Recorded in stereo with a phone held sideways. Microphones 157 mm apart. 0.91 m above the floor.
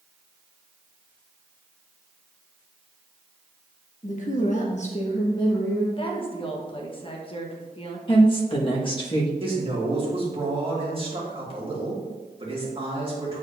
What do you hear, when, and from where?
4.0 s a woman speaking: 50° left (ahead or behind), 1.4 m; by 5.9 s 15° left (ahead or behind), 1.6 m
6.0 s a woman speaking: 35° left (ahead or behind), 1.0 m
8.1 s a woman speaking: 35° left (ahead or behind), 1.3 m
9.4 s a man speaking: 35° right (ahead or behind), 2.0 m